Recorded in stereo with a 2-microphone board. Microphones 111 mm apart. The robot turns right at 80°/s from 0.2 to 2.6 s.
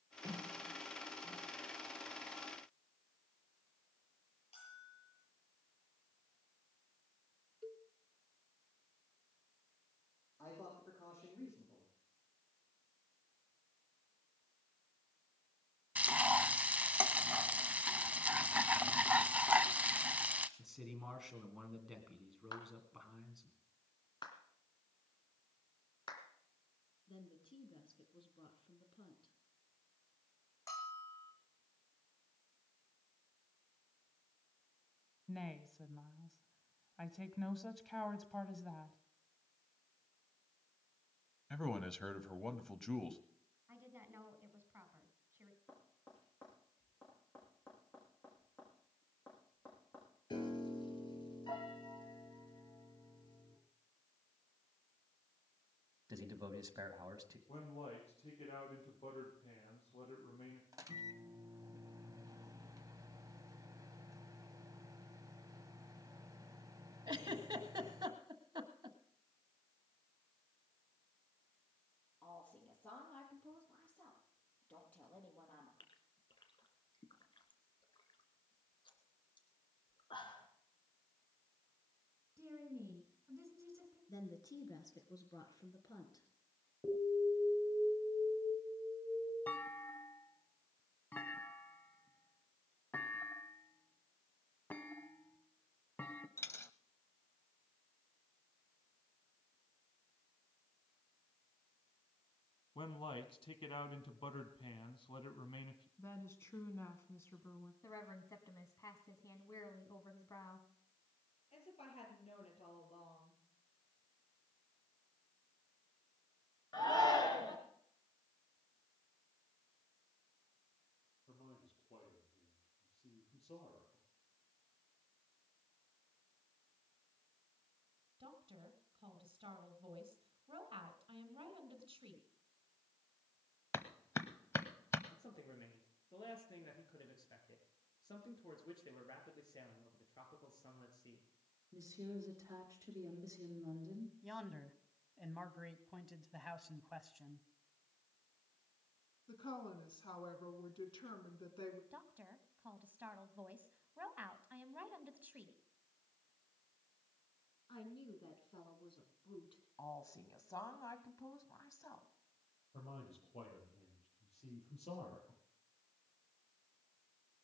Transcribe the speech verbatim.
I thought the precaution reasonable. The city marshal and one of the deputies rose up behind them. Then the tea basket was brought from the punt. Nay, said Miles, I take no such coward's part as that. Everyone has heard of her wonderful jewels. I did not know it was proper. She re- Does he devote his spare hours to? When light, take it out into buttered pans, let it remain. I'll sing a song I composed myself. Don't tell anyone I'm a... Dearie me. Then the tea basket was brought from the punt. When light, take it out into buttered pans, let it remain a few... That is true enough, Mister Berwick. The Reverend Septimus passed his hand wearily over his brow. As if I hadn't known it all along. Her mind is quite unhinged. You see, I'm sorry. Doctor, called a startled voice, row out. I am right under the tree. But something remained, the last thing that he could have expected, something towards which they were rapidly sailing over the tropical sunlit sea. Monsieur is attached to the embassy in London? Yonder, and Marguerite pointed to the house in question. The colonists, however, were determined that they would... Doctor, called a startled voice, row out. I am right under the tree. I knew that fellow was a brute. I'll sing a song I composed myself. Her mind is quite unhinged. You see, from sorrow.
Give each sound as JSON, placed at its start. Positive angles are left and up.
{"t": 0.2, "sound": "a sliding door", "side_deg": -25, "distance_m": 3.5}
{"t": 4.5, "sound": "a bell", "side_deg": 65, "distance_m": 7.0}
{"t": 7.6, "sound": "a cowbell", "side_deg": 5, "distance_m": 1.7}
{"t": 10.4, "sound": "a man speaking", "side_deg": 25, "distance_m": 8.0}
{"t": 15.9, "sound": "frying", "side_deg": -15, "distance_m": 0.5}
{"t": 20.6, "sound": "a man speaking", "side_deg": 0, "distance_m": 2.5}
{"t": 22.5, "sound": "a clap", "side_deg": 45, "distance_m": 2.5}
{"t": 27.1, "sound": "a woman speaking", "side_deg": 55, "distance_m": 2.5}
{"t": 30.7, "sound": "a bell", "side_deg": 30, "distance_m": 2.5}
{"t": 35.3, "sound": "a woman speaking", "side_deg": 0, "distance_m": 1.3}
{"t": 41.5, "sound": "a man speaking", "side_deg": 5, "distance_m": 0.9}
{"t": 43.7, "sound": "a woman speaking", "side_deg": -20, "distance_m": 2.5}
{"t": 45.7, "sound": "tapping", "side_deg": 20, "distance_m": 7.5}
{"t": 50.3, "sound": "a piano", "side_deg": 45, "distance_m": 2.5}
{"t": 56.1, "sound": "a man speaking", "side_deg": -35, "distance_m": 1.3}
{"t": 57.5, "sound": "a man speaking", "side_deg": 70, "distance_m": 9.0}
{"t": 60.7, "sound": "a microwave", "side_deg": -35, "distance_m": 0.9}
{"t": 67.1, "sound": "a giggle", "side_deg": -40, "distance_m": 1.4}
{"t": 72.2, "sound": "a woman speaking", "side_deg": 15, "distance_m": 7.0}
{"t": 75.8, "sound": "a gasp", "side_deg": 50, "distance_m": 2.0}
{"t": 82.4, "sound": "a woman speaking", "side_deg": -15, "distance_m": 2.5}
{"t": 84.1, "sound": "a woman speaking", "side_deg": 35, "distance_m": 3.0}
{"t": 86.8, "sound": "an alarm", "side_deg": -30, "distance_m": 5.5}
{"t": 89.5, "sound": "a clunk", "side_deg": 15, "distance_m": 0.8}
{"t": 96.4, "sound": "a dropped coin", "side_deg": 20, "distance_m": 0.5}
{"t": 102.8, "sound": "a man speaking", "side_deg": 50, "distance_m": 1.5}
{"t": 106.0, "sound": "a woman speaking", "side_deg": 20, "distance_m": 1.7}
{"t": 107.8, "sound": "a woman speaking", "side_deg": 30, "distance_m": 1.7}
{"t": 111.5, "sound": "a woman speaking", "side_deg": 70, "distance_m": 5.0}
{"t": 116.7, "sound": "a shout", "side_deg": 40, "distance_m": 3.0}
{"t": 121.3, "sound": "a man speaking", "side_deg": 70, "distance_m": 7.5}
{"t": 128.2, "sound": "a woman speaking", "side_deg": -50, "distance_m": 1.8}
{"t": 133.7, "sound": "a clap", "side_deg": 25, "distance_m": 1.0}
{"t": 135.1, "sound": "a man speaking", "side_deg": 40, "distance_m": 4.5}
{"t": 141.7, "sound": "a woman speaking", "side_deg": -30, "distance_m": 3.5}
{"t": 144.2, "sound": "a man speaking", "side_deg": 0, "distance_m": 1.3}
{"t": 149.3, "sound": "a woman speaking", "side_deg": 50, "distance_m": 2.5}
{"t": 151.9, "sound": "a woman speaking", "side_deg": -15, "distance_m": 1.4}
{"t": 157.7, "sound": "a woman speaking", "side_deg": 50, "distance_m": 2.5}
{"t": 159.8, "sound": "a woman speaking", "side_deg": 30, "distance_m": 1.6}
{"t": 162.7, "sound": "a man speaking", "side_deg": 75, "distance_m": 7.0}